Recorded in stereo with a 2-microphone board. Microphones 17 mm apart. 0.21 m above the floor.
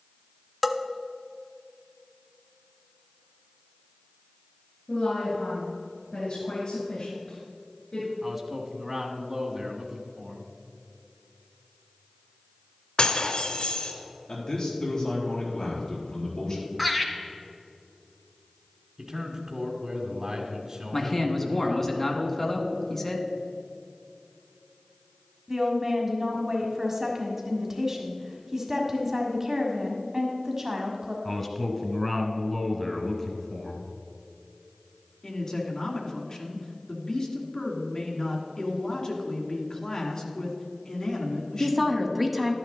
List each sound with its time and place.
0.6 s a bell: centre (ahead or behind), 0.7 m
4.9 s a woman speaking: 65° left (ahead or behind), 2.5 m
8.2 s a man speaking: 25° right (ahead or behind), 1.7 m
13.0 s breaking glass: 70° left (ahead or behind), 1.1 m
14.3 s a man speaking: 40° left (ahead or behind), 4 m
16.8 s laughter: centre (ahead or behind), 1.8 m
19.0 s a man speaking: 40° right (ahead or behind), 1.3 m
20.9 s a man speaking: 15° left (ahead or behind), 1.6 m
25.5 s a woman speaking: 30° right (ahead or behind), 1.4 m
31.2 s a man speaking: 10° left (ahead or behind), 1.4 m
35.2 s a man speaking: 35° left (ahead or behind), 2 m
41.6 s a woman speaking: 10° right (ahead or behind), 1.2 m